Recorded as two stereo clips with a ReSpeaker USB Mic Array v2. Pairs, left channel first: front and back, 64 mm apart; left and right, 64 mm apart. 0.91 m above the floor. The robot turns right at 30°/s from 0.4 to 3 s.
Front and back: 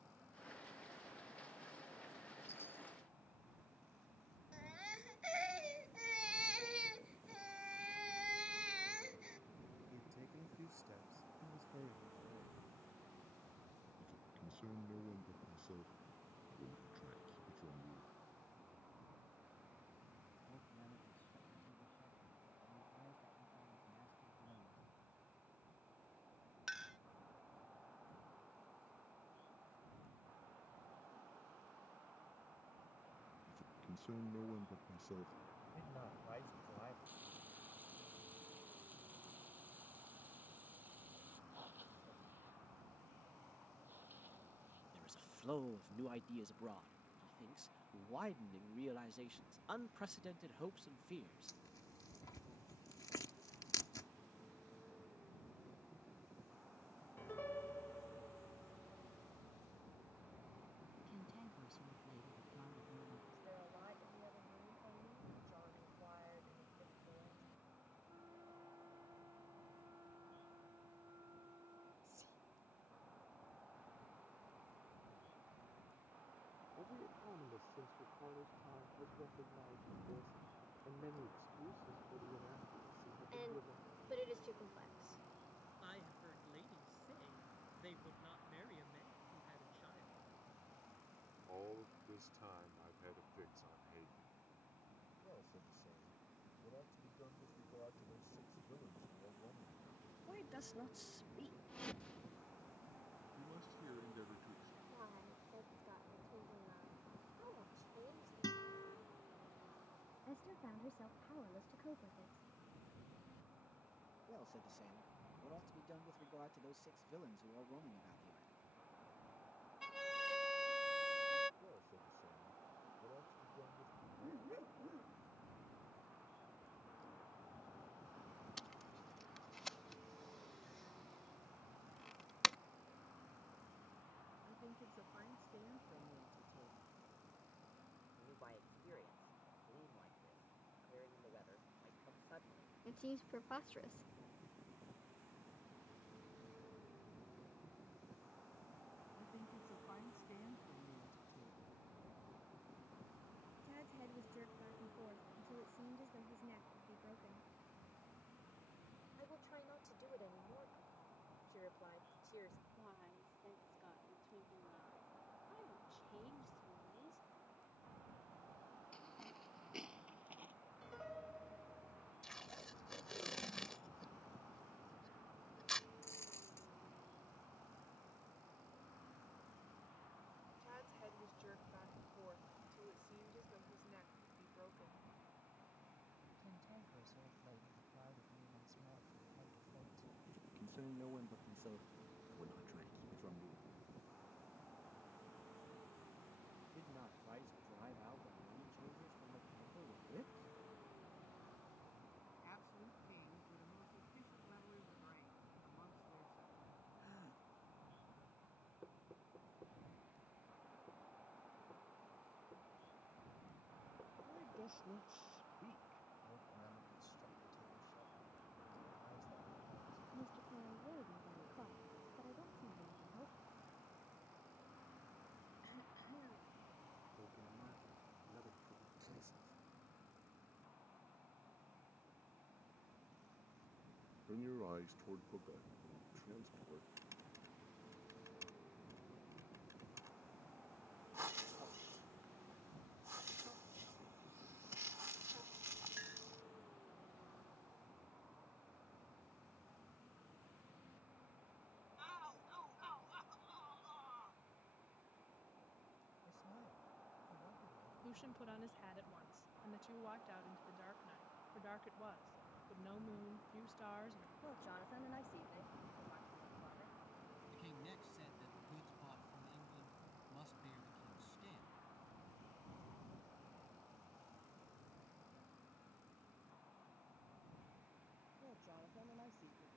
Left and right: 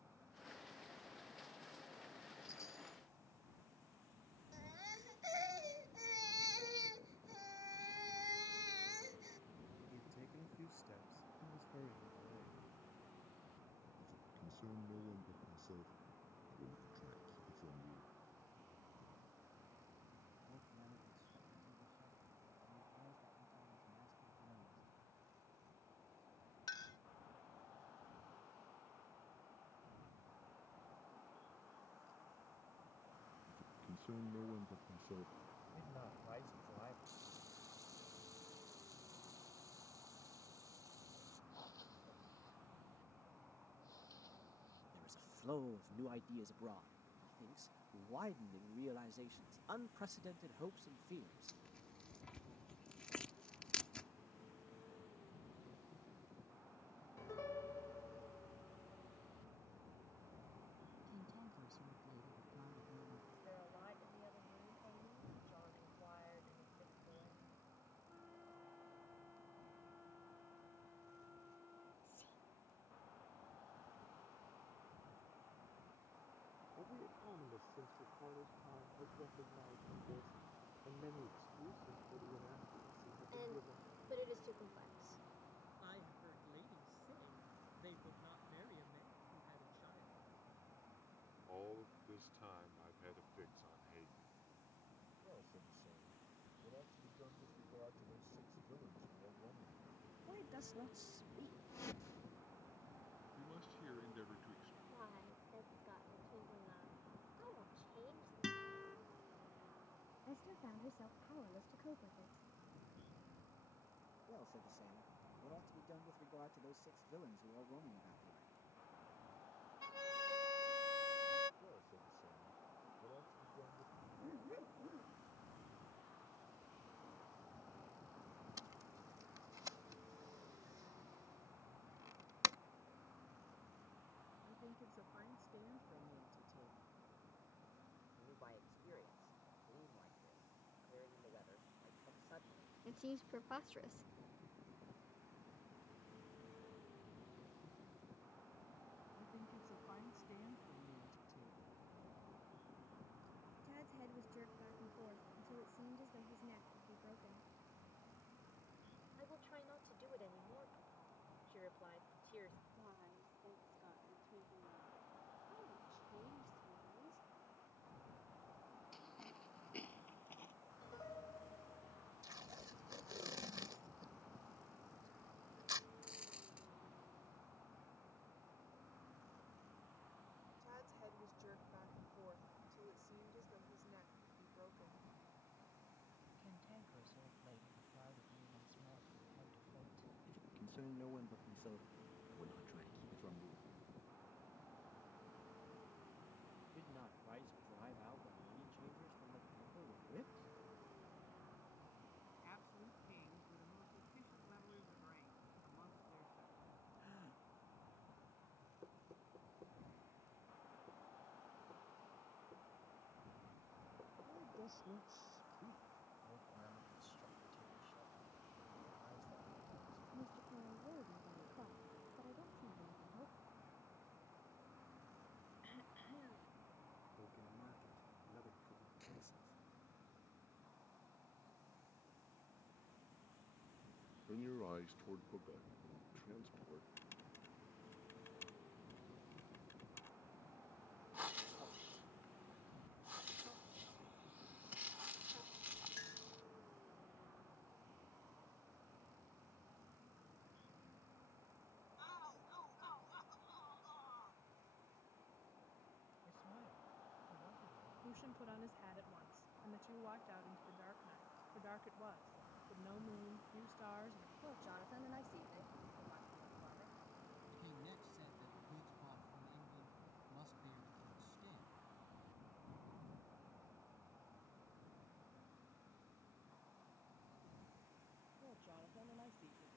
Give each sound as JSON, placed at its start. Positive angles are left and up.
{"t": 2.4, "sound": "a chime", "azimuth_deg": 45}
{"t": 4.5, "sound": "a baby crying", "azimuth_deg": -105}
{"t": 9.9, "sound": "a man speaking", "azimuth_deg": 135}
{"t": 14.0, "sound": "a man speaking", "azimuth_deg": -105}
{"t": 20.5, "sound": "a man speaking", "azimuth_deg": -65}
{"t": 26.7, "sound": "a clink", "azimuth_deg": 95}
{"t": 33.5, "sound": "a man speaking", "azimuth_deg": -100}
{"t": 35.7, "sound": "a man speaking", "azimuth_deg": 50}
{"t": 37.1, "sound": "frying", "azimuth_deg": -120}
{"t": 41.5, "sound": "breathing", "azimuth_deg": 120}
{"t": 44.9, "sound": "a man speaking", "azimuth_deg": -105}
{"t": 51.5, "sound": "tearing paper", "azimuth_deg": 15}
{"t": 57.2, "sound": "a piano", "azimuth_deg": 55}
{"t": 61.0, "sound": "a woman speaking", "azimuth_deg": -100}
{"t": 63.3, "sound": "a woman speaking", "azimuth_deg": 145}
{"t": 68.1, "sound": "a flute", "azimuth_deg": -165}
{"t": 72.0, "sound": "whispering", "azimuth_deg": 145}
{"t": 76.8, "sound": "a woman speaking", "azimuth_deg": -135}
{"t": 83.3, "sound": "a woman speaking", "azimuth_deg": -105}
{"t": 85.8, "sound": "a woman speaking", "azimuth_deg": -100}
{"t": 91.5, "sound": "a man speaking", "azimuth_deg": -150}
{"t": 95.2, "sound": "a man speaking", "azimuth_deg": -45}
{"t": 100.3, "sound": "a woman speaking", "azimuth_deg": -90}
{"t": 101.7, "sound": "a whoosh", "azimuth_deg": 70}
{"t": 103.4, "sound": "a man speaking", "azimuth_deg": -165}
{"t": 104.9, "sound": "a woman speaking", "azimuth_deg": -160}
{"t": 108.4, "sound": "a guitar", "azimuth_deg": -10}
{"t": 110.3, "sound": "a woman speaking", "azimuth_deg": 60}
{"t": 114.3, "sound": "a man speaking", "azimuth_deg": 80}
{"t": 119.8, "sound": "a violin", "azimuth_deg": -100}
{"t": 121.6, "sound": "a man speaking", "azimuth_deg": 130}
{"t": 124.0, "sound": "a dog barking", "azimuth_deg": -135}
{"t": 128.6, "sound": "tape being pulled", "azimuth_deg": -85}
{"t": 134.4, "sound": "a woman speaking", "azimuth_deg": -125}
{"t": 138.2, "sound": "a man speaking", "azimuth_deg": 55}
{"t": 142.8, "sound": "a woman speaking", "azimuth_deg": -30}
{"t": 149.2, "sound": "a woman speaking", "azimuth_deg": 50}
{"t": 153.6, "sound": "a woman speaking", "azimuth_deg": -130}
{"t": 159.2, "sound": "a woman speaking", "azimuth_deg": 25}
{"t": 162.8, "sound": "a woman speaking", "azimuth_deg": -95}
{"t": 168.9, "sound": "footsteps", "azimuth_deg": 0}
{"t": 170.8, "sound": "a piano", "azimuth_deg": 95}
{"t": 172.2, "sound": "tape being pulled", "azimuth_deg": -85}
{"t": 176.0, "sound": "a dropped coin", "azimuth_deg": -25}
{"t": 180.6, "sound": "a woman speaking", "azimuth_deg": -110}
{"t": 186.3, "sound": "a woman speaking", "azimuth_deg": -155}
{"t": 190.3, "sound": "a man speaking", "azimuth_deg": 145}
{"t": 196.7, "sound": "a man speaking", "azimuth_deg": -150}
{"t": 202.4, "sound": "a man speaking", "azimuth_deg": 40}
{"t": 207.0, "sound": "a gasp", "azimuth_deg": 40}
{"t": 208.8, "sound": "knocking", "azimuth_deg": -115}
{"t": 214.3, "sound": "a woman speaking", "azimuth_deg": -105}
{"t": 216.2, "sound": "a man speaking", "azimuth_deg": 0}
{"t": 220.1, "sound": "a woman speaking", "azimuth_deg": -110}
{"t": 225.6, "sound": "throat clearing", "azimuth_deg": 25}
{"t": 227.2, "sound": "a man speaking", "azimuth_deg": 135}
{"t": 229.0, "sound": "a gunshot", "azimuth_deg": -175}
{"t": 234.3, "sound": "a man speaking", "azimuth_deg": 155}
{"t": 237.0, "sound": "typing on a keyboard", "azimuth_deg": 140}
{"t": 241.1, "sound": "breathing", "azimuth_deg": -145}
{"t": 246.0, "sound": "a clink", "azimuth_deg": 120}
{"t": 252.0, "sound": "a shout", "azimuth_deg": 105}
{"t": 256.2, "sound": "a man speaking", "azimuth_deg": 20}
{"t": 258.0, "sound": "a woman speaking", "azimuth_deg": -100}
{"t": 264.4, "sound": "a woman speaking", "azimuth_deg": -55}
{"t": 267.5, "sound": "a man speaking", "azimuth_deg": -90}
{"t": 278.4, "sound": "a woman speaking", "azimuth_deg": -145}